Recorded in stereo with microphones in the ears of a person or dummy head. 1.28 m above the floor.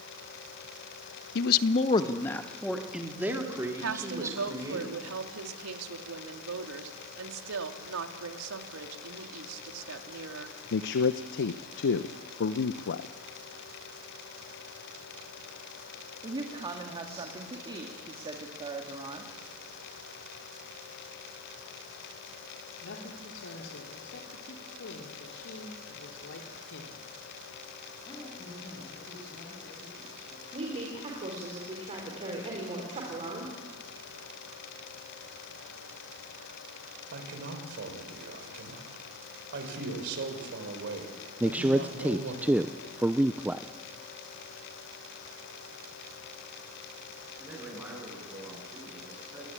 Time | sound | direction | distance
1.4 | a man speaking | 60° left (ahead or behind) | 1.1 m
3.8 | a woman speaking | 85° right | 2.5 m
10.7 | a man speaking | 65° left (ahead or behind) | 0.8 m
16.2 | a woman speaking | 25° right (ahead or behind) | 2 m
22.8 | a man speaking | 65° left (ahead or behind) | 3 m
28.1 | a man speaking | 20° left (ahead or behind) | 8.5 m
30.5 | a woman speaking | 30° right (ahead or behind) | 4 m
37.1 | a man speaking | 65° right (ahead or behind) | 5.5 m
41.4 | a man speaking | 5° right (ahead or behind) | 0.7 m
47.4 | a man speaking | 10° right (ahead or behind) | 9.5 m